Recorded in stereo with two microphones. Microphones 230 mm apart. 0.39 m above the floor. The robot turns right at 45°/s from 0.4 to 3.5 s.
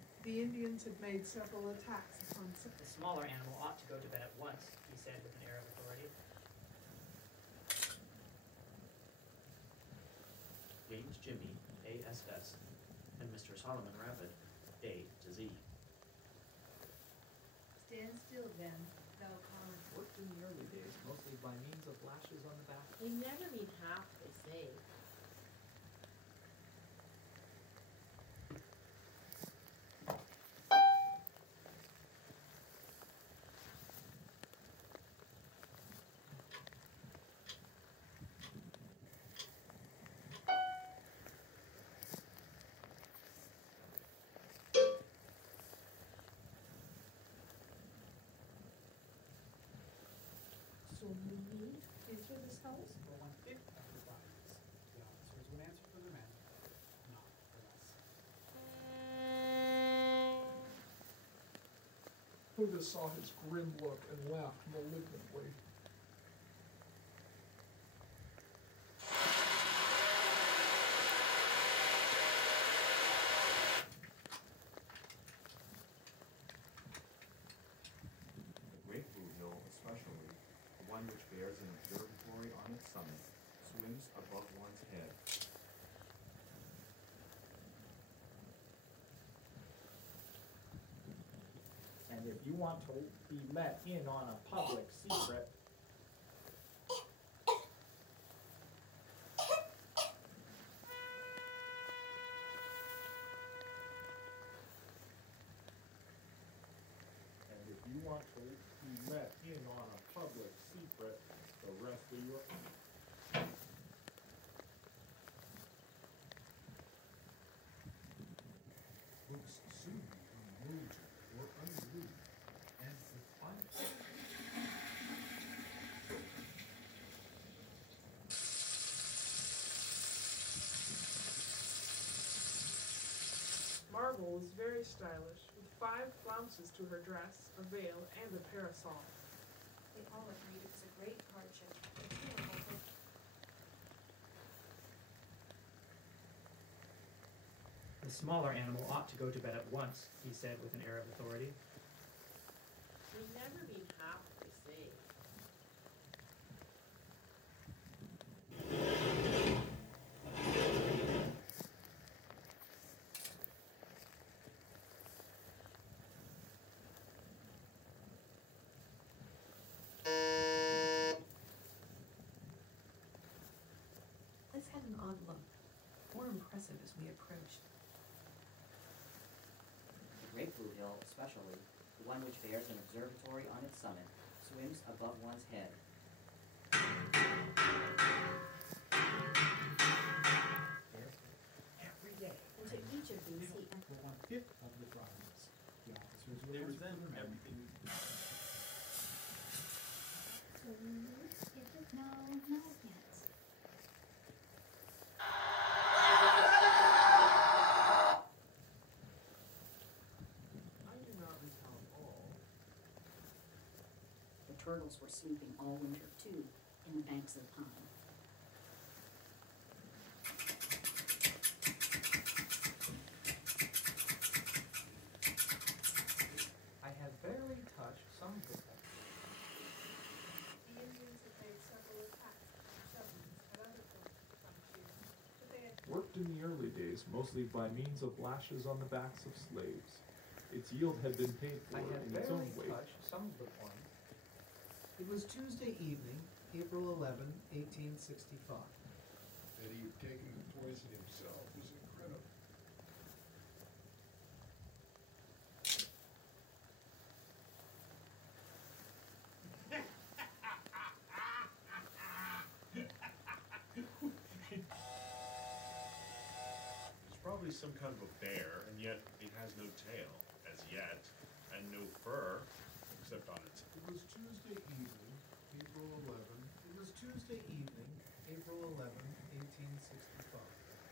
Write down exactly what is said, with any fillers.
The Indians had made several attacks upon... The smaller animal ought to go to bed at once, he said with an air of authority. James Jimmy, A S S, and Mister Solomon Rapid, A to Z. Stand still then, thou Collins. Worked in the early days, mostly by means of lashes on the back. They never mean half, they say. So you need enter this house? For one fifth of the bodies. The officers would answer for the men, not for us. Huda saw his grim look and laughed malignantly. The Grapefruit Hill especially, the one which bears an observatory on its summit, swims above one's head. And if you want to be let in on a public secret, and if you want to be let in on a public secret, the rest of your books soon become moved or unmoved, and with fire. Marvel was very stylish, with five flounces to her dress, a veil, and a parasol. They all agreed it was a great hardship. The smaller animal ought to go to bed at once, he said with an air of authority. They never mean half they say. This had an odd look, more impressive as we approached. The Grapefruit Hill, especially, the one which bears an observatory on its summit, swims above one's head. Every day. And to each of these he... For one-fifth of the drivers, the officers will... They resent everything. So it is no, not yet. The turtles were sleeping all winter, too, in the banks of the pond. I have barely touched some of them. The Indians had made several attacks on settlements at other points of the frontier, but they had worked in the early days mostly by means of lashes on the backs of slaves. Its yield had been paid for in its own way. I had barely touched some of the points. It was Tuesday evening, April eleventh, eighteen sixty-five. That he had taken the poison himself was incredible. It's probably some kind of a bear, and yet it has no tail, as yet, and no fur. Except on it. It was Tuesday evening, April eleventh. It was Tuesday evening, April eleventh, eighteen sixty-five.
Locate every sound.
0.2 s a woman speaking: 10° right (ahead or behind), 0.9 m; by 2.7 s 20° left (ahead or behind), 0.9 m
2.8 s a man speaking: 25° right (ahead or behind), 1.4 m; by 6.2 s 15° right (ahead or behind), 1.4 m
7.7 s a camera shutter: 5° right (ahead or behind), 0.7 m
10.9 s a man speaking: centre (ahead or behind), 1.4 m
17.8 s a woman speaking: 45° right (ahead or behind), 1.4 m
19.9 s a man speaking: 25° right (ahead or behind), 0.9 m
23.0 s a woman speaking: 25° left (ahead or behind), 1.5 m
28.5 s a thud: 5° left (ahead or behind), 0.6 m
30.7 s a piano: 20° left (ahead or behind), 0.5 m
36.3 s ticking: 60° right (ahead or behind), 1.3 m
40.5 s a piano: 25° right (ahead or behind), 1.4 m
44.7 s a cowbell: 85° right, 0.7 m
50.9 s a woman speaking: centre (ahead or behind), 1.2 m
53.1 s a man speaking: 20° left (ahead or behind), 1.4 m
58.5 s a violin: 50° right (ahead or behind), 0.8 m
62.6 s a woman speaking: 5° left (ahead or behind), 1.4 m
69.0 s a scream: 25° right (ahead or behind), 0.8 m
73.9 s crushing: 5° left (ahead or behind), 1.3 m
78.7 s a man speaking: 40° right (ahead or behind), 1.2 m
85.3 s a crack: 10° left (ahead or behind), 0.8 m
92.1 s a man speaking: 20° left (ahead or behind), 0.8 m
94.6 s a cough: 25° right (ahead or behind), 1.0 m
100.8 s a trumpet: 50° right (ahead or behind), 1.0 m
107.5 s a man speaking: 25° right (ahead or behind), 0.8 m
112.5 s a microwave: 40° right (ahead or behind), 1.7 m
119.2 s a man speaking: 35° right (ahead or behind), 1.3 m
123.7 s a toilet flushing: 55° right (ahead or behind), 0.6 m
128.3 s frying: 35° left (ahead or behind), 0.7 m
133.9 s a woman speaking: 10° left (ahead or behind), 1.0 m
139.9 s a woman speaking: 10° left (ahead or behind), 1.1 m
141.7 s a squeak: 20° right (ahead or behind), 0.9 m
148.0 s a man speaking: 10° right (ahead or behind), 0.8 m
153.1 s a woman speaking: 35° right (ahead or behind), 1.2 m
158.5 s a sliding door: 30° left (ahead or behind), 0.5 m
163.1 s a camera shutter: 10° right (ahead or behind), 1.6 m
170.0 s a buzzer: 45° left (ahead or behind), 0.8 m
174.5 s a woman speaking: 5° right (ahead or behind), 1.2 m
180.2 s a man speaking: 30° left (ahead or behind), 1.6 m
186.7 s hammering: 55° left (ahead or behind), 0.5 m
190.9 s a woman speaking: 45° right (ahead or behind), 1.2 m
192.6 s a woman speaking: 20° left (ahead or behind), 1.1 m
193.9 s a man speaking: 40° right (ahead or behind), 1.8 m
196.5 s a man speaking: 10° left (ahead or behind), 0.8 m
197.8 s breathing: 55° right (ahead or behind), 1.2 m
200.5 s a woman speaking: 40° right (ahead or behind), 1.9 m
201.9 s a woman speaking: 15° right (ahead or behind), 0.8 m
205.2 s a scream: 10° left (ahead or behind), 1.8 m
210.8 s a man speaking: 10° left (ahead or behind), 1.0 m
214.5 s a woman speaking: 25° left (ahead or behind), 1.0 m
220.2 s scissors: 45° right (ahead or behind), 0.7 m
226.8 s a man speaking: 20° left (ahead or behind), 1.6 m
228.8 s a running tap: 45° right (ahead or behind), 1.0 m
230.6 s a woman speaking: 30° right (ahead or behind), 1.6 m
235.9 s a man speaking: 15° right (ahead or behind), 0.8 m
241.7 s a man speaking: 25° left (ahead or behind), 1.3 m
245.0 s a man speaking: 40° left (ahead or behind), 1.4 m
249.6 s a man speaking: 40° right (ahead or behind), 1.5 m
255.6 s a crack: 50° right (ahead or behind), 1.5 m
259.4 s laughter: centre (ahead or behind), 1.0 m
264.7 s a camera shutter: 5° right (ahead or behind), 0.8 m
267.0 s a man speaking: 5° right (ahead or behind), 1.1 m
273.7 s a man speaking: 25° left (ahead or behind), 1.6 m
276.6 s a man speaking: 30° right (ahead or behind), 1.5 m